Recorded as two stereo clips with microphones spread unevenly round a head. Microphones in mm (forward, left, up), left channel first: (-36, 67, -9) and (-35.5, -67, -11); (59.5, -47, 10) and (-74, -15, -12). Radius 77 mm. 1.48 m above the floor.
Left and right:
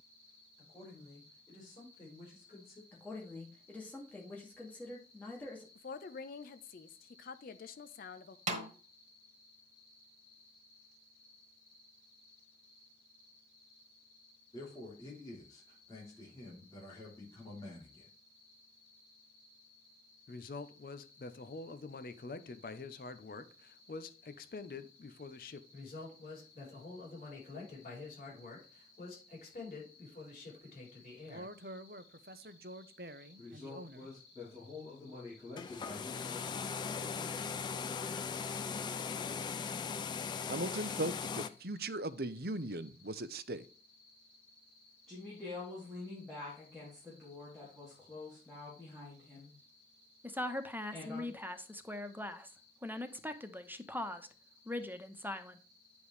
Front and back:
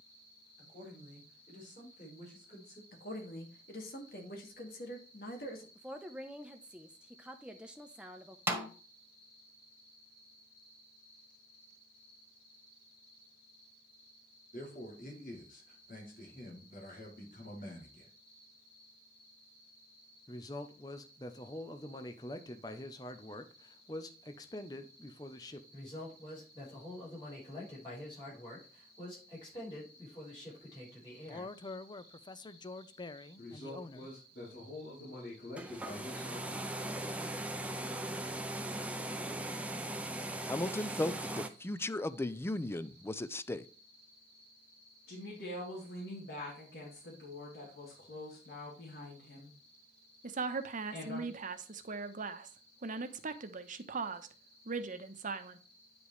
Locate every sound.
0.6 s a woman speaking: 20° left, 5.5 m; by 2.8 s 40° left, 4 m
2.9 s a woman speaking: 10° left, 2 m
5.8 s a woman speaking: 80° left, 0.8 m
8.5 s a snare drum: 120° right, 1.4 m
14.5 s a man speaking: 20° left, 3.5 m
20.3 s a man speaking: 55° left, 0.7 m
25.7 s a man speaking: 50° left, 5 m
31.2 s a man speaking: 75° right, 0.6 m
33.4 s a man speaking: 10° left, 3.5 m
35.6 s a hair dryer: 75° left, 0.6 m
40.5 s a man speaking: 85° right, 0.5 m
45.1 s a woman speaking: straight ahead, 3 m
50.2 s a woman speaking: 165° right, 1.0 m